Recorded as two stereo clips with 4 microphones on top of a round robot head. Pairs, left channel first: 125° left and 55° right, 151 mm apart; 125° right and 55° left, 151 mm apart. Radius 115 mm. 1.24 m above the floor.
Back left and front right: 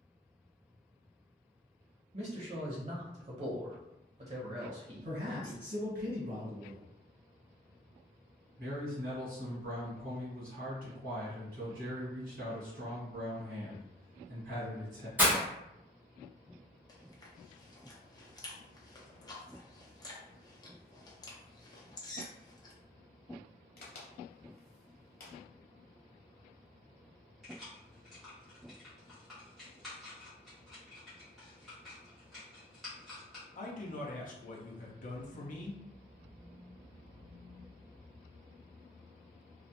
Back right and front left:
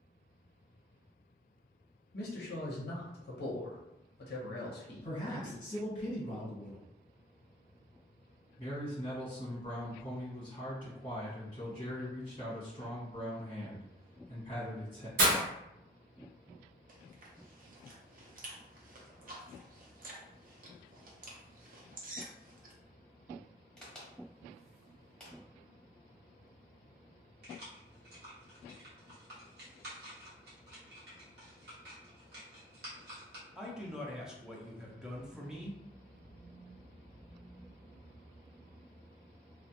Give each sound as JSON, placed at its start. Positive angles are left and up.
{"t": 2.1, "sound": "a man speaking", "azimuth_deg": -105, "distance_m": 0.7}
{"t": 5.0, "sound": "a man speaking", "azimuth_deg": -70, "distance_m": 1.3}
{"t": 8.6, "sound": "a man speaking", "azimuth_deg": -75, "distance_m": 1.2}
{"t": 15.2, "sound": "breaking glass", "azimuth_deg": 25, "distance_m": 0.7}
{"t": 16.9, "sound": "chewing", "azimuth_deg": 65, "distance_m": 0.7}
{"t": 23.8, "sound": "a crack", "azimuth_deg": 150, "distance_m": 0.8}
{"t": 27.4, "sound": "keys jangling", "azimuth_deg": 35, "distance_m": 0.8}
{"t": 33.5, "sound": "a man speaking", "azimuth_deg": 140, "distance_m": 0.6}